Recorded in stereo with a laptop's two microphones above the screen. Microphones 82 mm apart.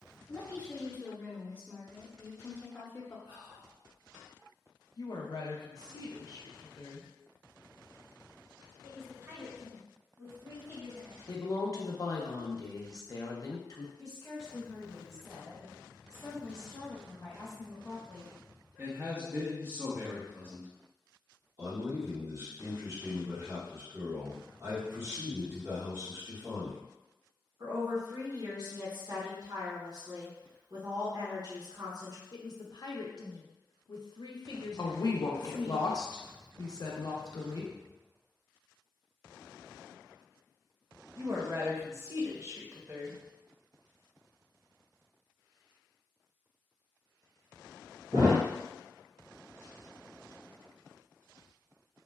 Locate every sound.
0.3 s a woman speaking: 20° left (ahead or behind), 0.8 m
3.3 s whispering: 80° right, 1.4 m
5.0 s a woman speaking: 50° left (ahead or behind), 0.5 m
8.8 s a woman speaking: 30° right (ahead or behind), 1.2 m
11.3 s a woman speaking: 45° left (ahead or behind), 0.6 m
14.0 s a woman speaking: 40° left (ahead or behind), 1.2 m
18.8 s a man speaking: 25° right (ahead or behind), 0.6 m
21.6 s a man speaking: 35° right (ahead or behind), 1.1 m
27.6 s a woman speaking: 55° right (ahead or behind), 1.2 m
32.3 s a woman speaking: 55° left (ahead or behind), 0.6 m
34.8 s a woman speaking: 50° left (ahead or behind), 0.6 m
41.2 s a woman speaking: 35° right (ahead or behind), 0.7 m
48.1 s a thud: 55° right (ahead or behind), 1.3 m